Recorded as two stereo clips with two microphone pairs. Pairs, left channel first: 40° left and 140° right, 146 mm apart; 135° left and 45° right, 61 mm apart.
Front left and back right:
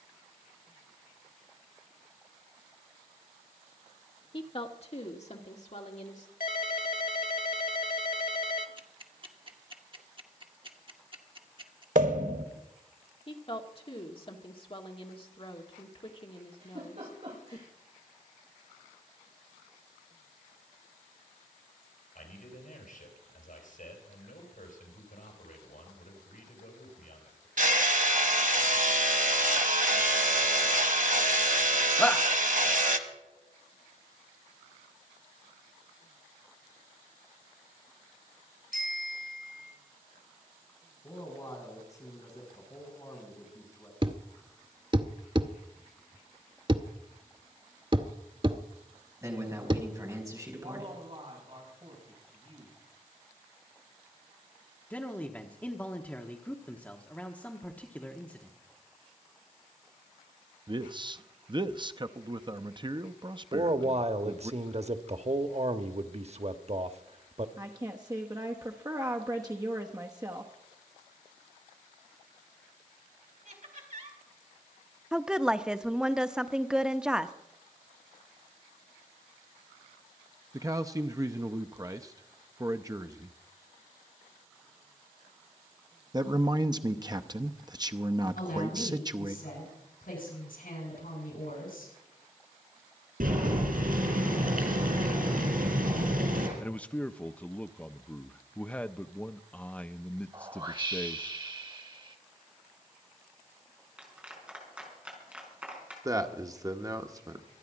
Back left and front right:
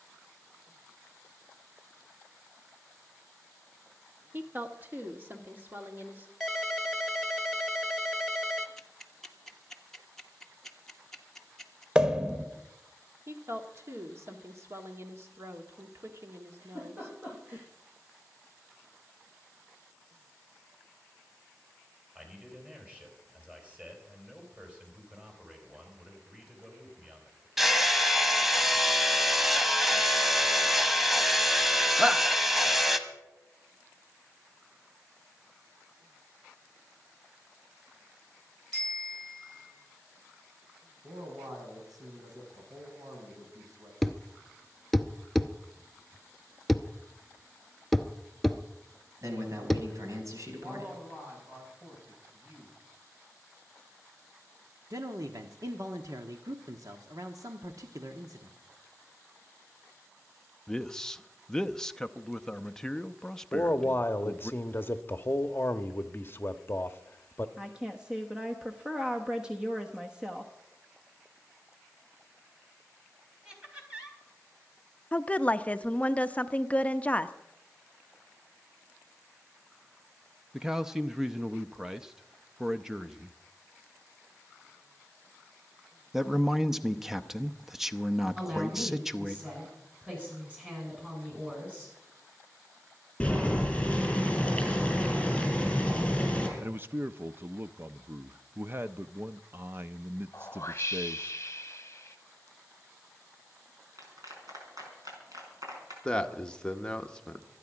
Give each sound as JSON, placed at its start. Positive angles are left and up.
{"t": 4.3, "sound": "a woman speaking", "azimuth_deg": 0, "distance_m": 1.3}
{"t": 6.4, "sound": "a ringtone", "azimuth_deg": 50, "distance_m": 1.4}
{"t": 8.8, "sound": "ticking", "azimuth_deg": -150, "distance_m": 1.2}
{"t": 11.9, "sound": "a pop", "azimuth_deg": -120, "distance_m": 1.0}
{"t": 13.3, "sound": "a woman speaking", "azimuth_deg": -10, "distance_m": 1.7}
{"t": 16.6, "sound": "a giggle", "azimuth_deg": -100, "distance_m": 9.0}
{"t": 22.1, "sound": "a man speaking", "azimuth_deg": 25, "distance_m": 4.5}
{"t": 27.6, "sound": "hammering", "azimuth_deg": -130, "distance_m": 1.0}
{"t": 32.0, "sound": "a shout", "azimuth_deg": -15, "distance_m": 0.6}
{"t": 38.7, "sound": "a bicycle bell", "azimuth_deg": -135, "distance_m": 4.5}
{"t": 41.0, "sound": "a man speaking", "azimuth_deg": -30, "distance_m": 5.0}
{"t": 44.0, "sound": "a thud", "azimuth_deg": -140, "distance_m": 0.8}
{"t": 49.2, "sound": "a man speaking", "azimuth_deg": -75, "distance_m": 4.5}
{"t": 50.6, "sound": "a man speaking", "azimuth_deg": -95, "distance_m": 6.0}
{"t": 54.9, "sound": "a man speaking", "azimuth_deg": -40, "distance_m": 1.1}
{"t": 60.7, "sound": "a man speaking", "azimuth_deg": -155, "distance_m": 0.5}
{"t": 63.5, "sound": "a man speaking", "azimuth_deg": -175, "distance_m": 1.0}
{"t": 67.6, "sound": "a woman speaking", "azimuth_deg": -105, "distance_m": 1.1}
{"t": 73.5, "sound": "laughter", "azimuth_deg": -115, "distance_m": 4.5}
{"t": 75.1, "sound": "a woman speaking", "azimuth_deg": 140, "distance_m": 0.6}
{"t": 80.5, "sound": "a man speaking", "azimuth_deg": -120, "distance_m": 0.5}
{"t": 86.1, "sound": "a man speaking", "azimuth_deg": -125, "distance_m": 0.7}
{"t": 88.4, "sound": "a woman speaking", "azimuth_deg": 25, "distance_m": 8.0}
{"t": 93.2, "sound": "boiling", "azimuth_deg": -150, "distance_m": 4.0}
{"t": 96.6, "sound": "a man speaking", "azimuth_deg": -35, "distance_m": 0.5}
{"t": 100.3, "sound": "a whoosh", "azimuth_deg": 170, "distance_m": 0.9}
{"t": 104.0, "sound": "a clap", "azimuth_deg": -60, "distance_m": 5.0}
{"t": 106.0, "sound": "a man speaking", "azimuth_deg": -170, "distance_m": 1.0}